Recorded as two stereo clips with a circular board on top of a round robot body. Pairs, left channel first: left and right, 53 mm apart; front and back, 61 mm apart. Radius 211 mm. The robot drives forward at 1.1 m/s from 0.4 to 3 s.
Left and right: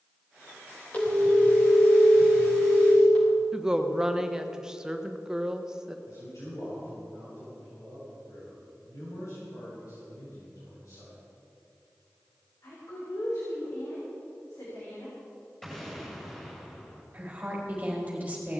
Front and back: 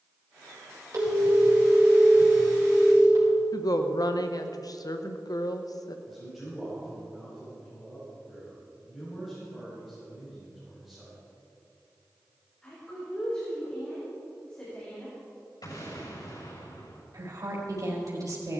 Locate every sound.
0.9 s a phone ringing: 145° left, 4 m; by 3.2 s 155° left, 6 m
3.5 s a woman speaking: 10° right, 1.2 m
6.1 s a man speaking: 95° left, 6 m
12.6 s a woman speaking: 75° left, 4.5 m
15.6 s an explosion: 10° left, 6.5 m
17.1 s a woman speaking: 155° right, 5 m